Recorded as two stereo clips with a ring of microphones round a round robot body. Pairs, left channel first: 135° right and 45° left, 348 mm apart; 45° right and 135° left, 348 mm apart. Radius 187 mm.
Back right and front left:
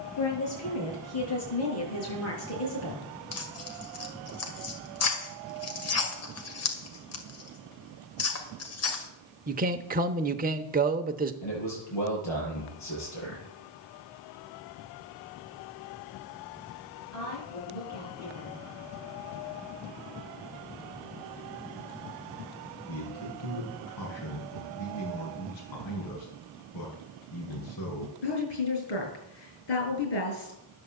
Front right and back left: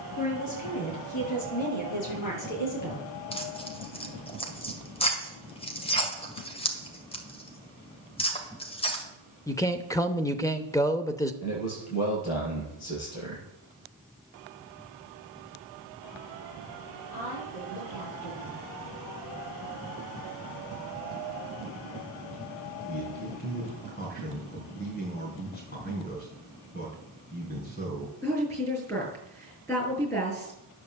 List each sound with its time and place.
0.2 s a woman speaking: 90° right, 7 m; by 3.1 s 80° right, 5.5 m
3.3 s tearing paper: 115° right, 2.0 m
9.5 s a man speaking: 25° left, 0.9 m
11.4 s a man speaking: 90° right, 9 m
17.1 s a woman speaking: 85° right, 7 m
22.9 s a man speaking: 110° right, 4.5 m
28.2 s a woman speaking: 125° right, 6.5 m